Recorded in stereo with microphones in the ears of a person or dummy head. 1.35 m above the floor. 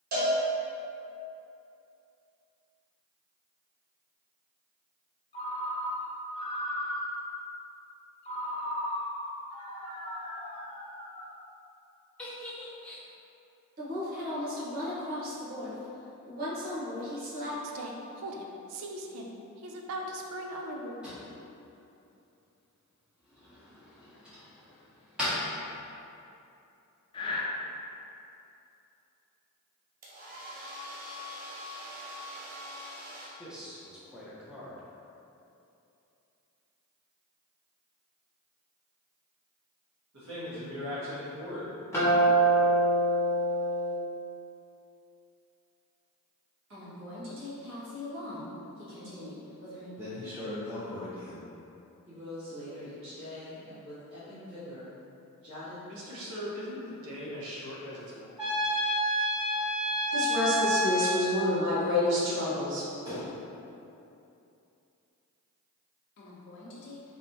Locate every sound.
0.1 s a cowbell: 50° right (ahead or behind), 1.1 m
5.3 s a ringtone: 35° left (ahead or behind), 0.8 m
12.2 s a giggle: 5° left (ahead or behind), 0.5 m
13.8 s a woman speaking: 50° right (ahead or behind), 1.3 m
17.6 s a woman speaking: 80° right, 0.5 m
21.0 s a drawer: 5° right (ahead or behind), 1.4 m
27.1 s breathing: 30° left (ahead or behind), 0.6 m
30.0 s a hair dryer: 45° right (ahead or behind), 0.5 m
33.4 s a man speaking: centre (ahead or behind), 1.1 m
40.1 s a man speaking: 70° right (ahead or behind), 1.8 m
41.9 s a guitar: 15° left (ahead or behind), 0.9 m
46.7 s a woman speaking: 70° right (ahead or behind), 1.9 m
50.0 s a man speaking: 10° right (ahead or behind), 0.6 m
52.1 s a woman speaking: 25° right (ahead or behind), 2.0 m
55.9 s a man speaking: 75° right (ahead or behind), 1.1 m
58.4 s a trumpet: 30° right (ahead or behind), 1.6 m
60.1 s a woman speaking: 65° right (ahead or behind), 1.7 m
63.0 s a thud: 25° right (ahead or behind), 1.5 m
66.2 s a woman speaking: 65° left (ahead or behind), 1.1 m